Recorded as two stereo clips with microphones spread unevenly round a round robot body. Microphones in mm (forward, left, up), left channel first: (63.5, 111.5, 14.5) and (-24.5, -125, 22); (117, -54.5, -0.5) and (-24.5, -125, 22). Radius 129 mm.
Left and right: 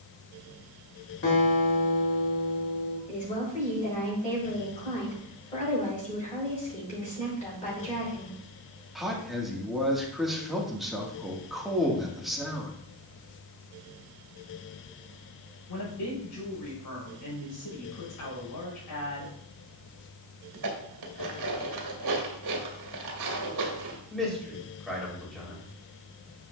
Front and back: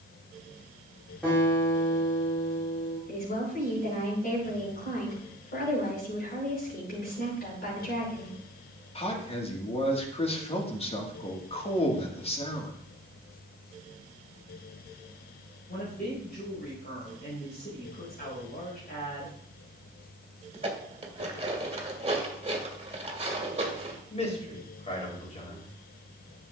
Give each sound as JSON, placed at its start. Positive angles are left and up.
{"t": 1.2, "sound": "a guitar", "azimuth_deg": 110, "distance_m": 4.0}
{"t": 3.1, "sound": "a woman speaking", "azimuth_deg": 5, "distance_m": 5.5}
{"t": 8.9, "sound": "a man speaking", "azimuth_deg": -20, "distance_m": 2.0}
{"t": 15.7, "sound": "a woman speaking", "azimuth_deg": 80, "distance_m": 5.5}
{"t": 20.5, "sound": "dishes clattering", "azimuth_deg": -100, "distance_m": 2.0}
{"t": 24.1, "sound": "a man speaking", "azimuth_deg": -20, "distance_m": 4.5}